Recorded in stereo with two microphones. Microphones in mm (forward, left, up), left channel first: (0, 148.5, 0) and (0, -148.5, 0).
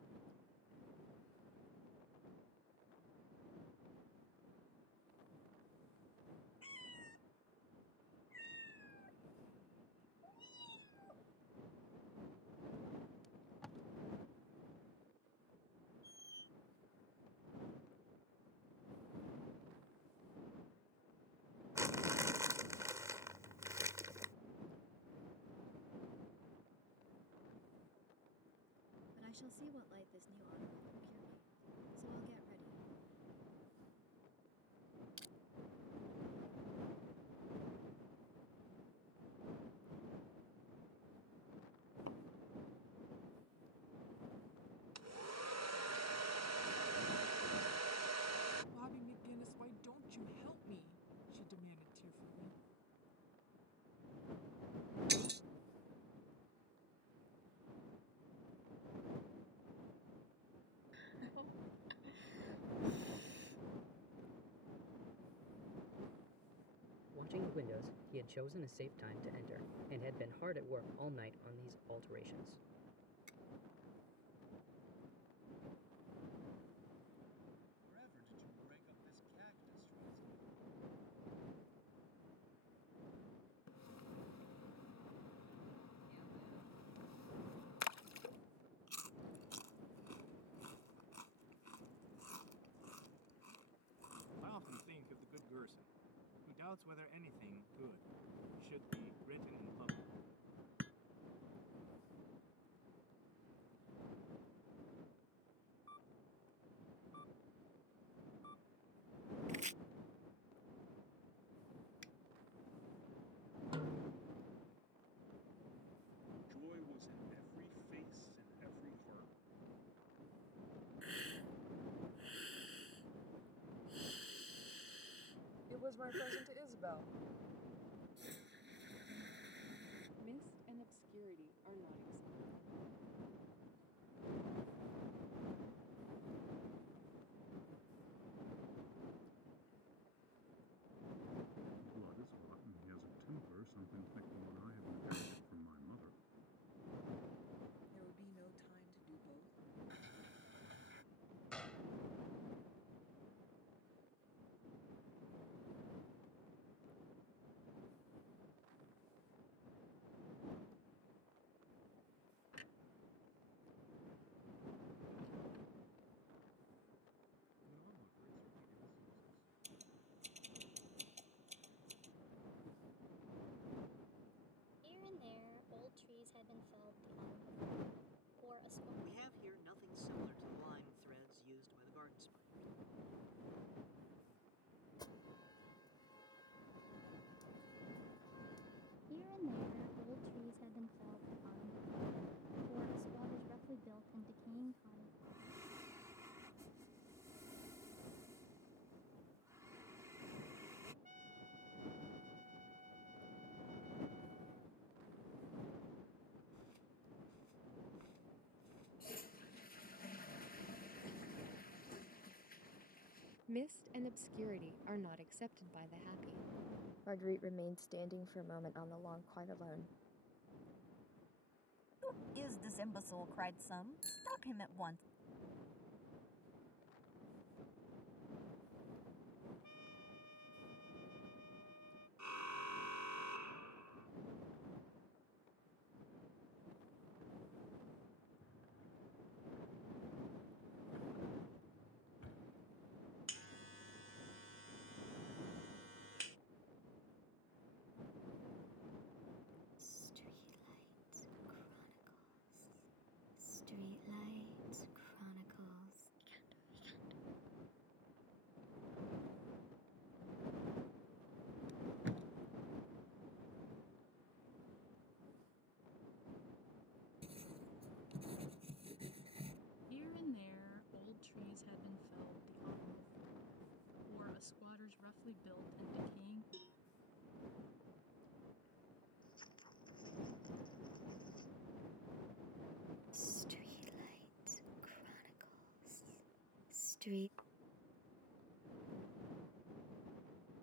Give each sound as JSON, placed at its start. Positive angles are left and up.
{"t": 6.6, "sound": "a cat meowing", "side_deg": 50}
{"t": 13.2, "sound": "tape being pulled", "side_deg": 0}
{"t": 16.0, "sound": "a squeak", "side_deg": -35}
{"t": 21.8, "sound": "crumpling", "side_deg": -10}
{"t": 29.2, "sound": "a woman speaking", "side_deg": -40}
{"t": 35.2, "sound": "crushing", "side_deg": -45}
{"t": 42.1, "sound": "a thud", "side_deg": -50}
{"t": 45.0, "sound": "a hair dryer", "side_deg": -60}
{"t": 48.7, "sound": "a woman speaking", "side_deg": 65}
{"t": 55.1, "sound": "breaking glass", "side_deg": -35}
{"t": 60.9, "sound": "laughter", "side_deg": -40}
{"t": 67.1, "sound": "a man speaking", "side_deg": -35}
{"t": 73.3, "sound": "tapping", "side_deg": -70}
{"t": 77.8, "sound": "a man speaking", "side_deg": -40}
{"t": 83.7, "sound": "a splash", "side_deg": 60}
{"t": 88.9, "sound": "chewing", "side_deg": -55}
{"t": 94.4, "sound": "a man speaking", "side_deg": -80}
{"t": 98.9, "sound": "hammering", "side_deg": -45}
{"t": 105.9, "sound": "a camera shutter", "side_deg": -50}
{"t": 109.5, "sound": "chopping", "side_deg": -25}
{"t": 112.0, "sound": "a finger snap", "side_deg": -35}
{"t": 113.7, "sound": "a snare drum", "side_deg": -15}
{"t": 116.5, "sound": "a man speaking", "side_deg": -35}
{"t": 121.0, "sound": "a hiss", "side_deg": -50}
{"t": 125.7, "sound": "a woman speaking", "side_deg": -10}
{"t": 128.2, "sound": "a toilet flushing", "side_deg": -35}
{"t": 130.2, "sound": "a woman speaking", "side_deg": -25}
{"t": 141.8, "sound": "a man speaking", "side_deg": -65}
{"t": 145.1, "sound": "a snare drum", "side_deg": -55}
{"t": 147.9, "sound": "a woman speaking", "side_deg": 30}
{"t": 149.9, "sound": "a sliding door", "side_deg": -40}
{"t": 151.5, "sound": "a gunshot", "side_deg": 5}
{"t": 162.5, "sound": "a clunk", "side_deg": 55}
{"t": 167.7, "sound": "a man speaking", "side_deg": -40}
{"t": 169.6, "sound": "scissors", "side_deg": -20}
{"t": 174.8, "sound": "a woman speaking", "side_deg": -20}
{"t": 179.0, "sound": "a man speaking", "side_deg": -65}
{"t": 185.0, "sound": "an alarm", "side_deg": 15}
{"t": 189.1, "sound": "a woman speaking", "side_deg": -10}
{"t": 195.2, "sound": "breathing", "side_deg": -10}
{"t": 201.0, "sound": "a trumpet", "side_deg": -25}
{"t": 206.5, "sound": "footsteps", "side_deg": -70}
{"t": 209.0, "sound": "a toilet flushing", "side_deg": 30}
{"t": 213.5, "sound": "a woman speaking", "side_deg": -25}
{"t": 217.1, "sound": "a woman speaking", "side_deg": 10}
{"t": 222.0, "sound": "a woman speaking", "side_deg": 5}
{"t": 224.0, "sound": "a bicycle bell", "side_deg": -30}
{"t": 229.6, "sound": "a trumpet", "side_deg": -90}
{"t": 232.2, "sound": "a car horn", "side_deg": -70}
{"t": 238.4, "sound": "a drawer", "side_deg": 45}
{"t": 243.3, "sound": "a buzzer", "side_deg": -40}
{"t": 249.8, "sound": "whispering", "side_deg": -70}
{"t": 256.2, "sound": "whispering", "side_deg": -40}
{"t": 261.7, "sound": "tape being pulled", "side_deg": -40}
{"t": 267.2, "sound": "writing", "side_deg": -20}
{"t": 269.9, "sound": "a woman speaking", "side_deg": 50}
{"t": 276.5, "sound": "a cowbell", "side_deg": -10}
{"t": 279.2, "sound": "scissors", "side_deg": 15}
{"t": 283.1, "sound": "whispering", "side_deg": -25}
{"t": 287.4, "sound": "a thud", "side_deg": -60}